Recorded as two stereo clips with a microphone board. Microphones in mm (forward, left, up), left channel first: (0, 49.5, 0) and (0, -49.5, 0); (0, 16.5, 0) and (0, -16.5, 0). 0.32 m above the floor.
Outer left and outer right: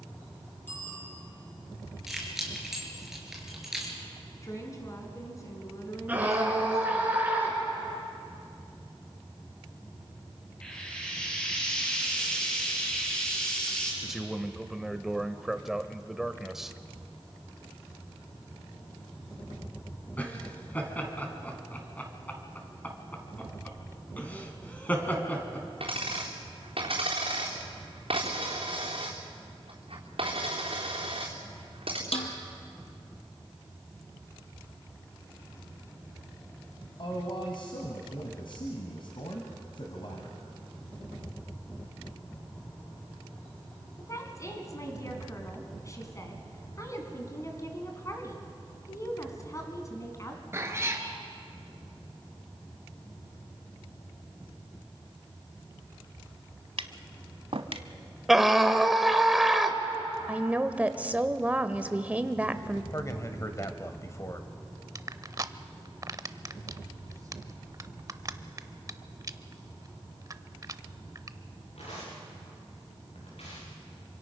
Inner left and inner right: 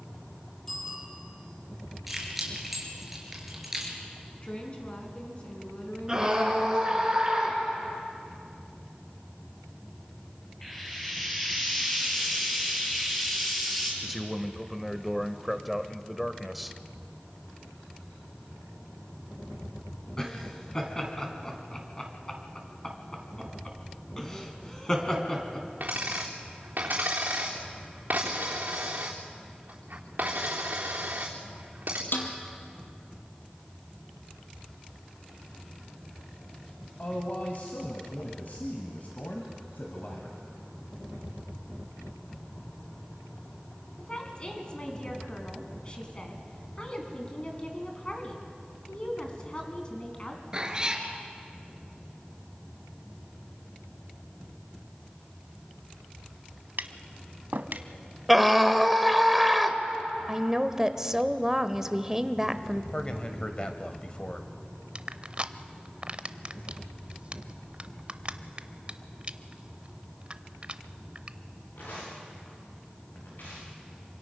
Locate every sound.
0.7 s a bicycle bell: 20° left (ahead or behind), 6 m
2.1 s keys jangling: 5° right (ahead or behind), 4.5 m
4.4 s a woman speaking: 35° left (ahead or behind), 4 m
6.1 s a scream: 20° right (ahead or behind), 5 m
10.6 s frying: 10° left (ahead or behind), 4.5 m
14.0 s a man speaking: 5° right (ahead or behind), 1.0 m
20.2 s laughter: 15° left (ahead or behind), 3 m
25.8 s a dropped coin: 65° right (ahead or behind), 3.5 m
32.1 s a snare drum: 80° left, 2.5 m
37.0 s a man speaking: 55° left (ahead or behind), 2.5 m
44.0 s a woman speaking: 30° left (ahead or behind), 3 m
50.5 s a cat meowing: 25° right (ahead or behind), 2 m
56.8 s tapping: 70° right (ahead or behind), 0.9 m
58.3 s a scream: centre (ahead or behind), 1.4 m
60.3 s a woman speaking: 15° right (ahead or behind), 0.9 m
62.9 s a man speaking: 30° left (ahead or behind), 1.6 m
65.0 s crushing: 35° right (ahead or behind), 0.7 m
71.8 s tearing paper: 85° left, 9 m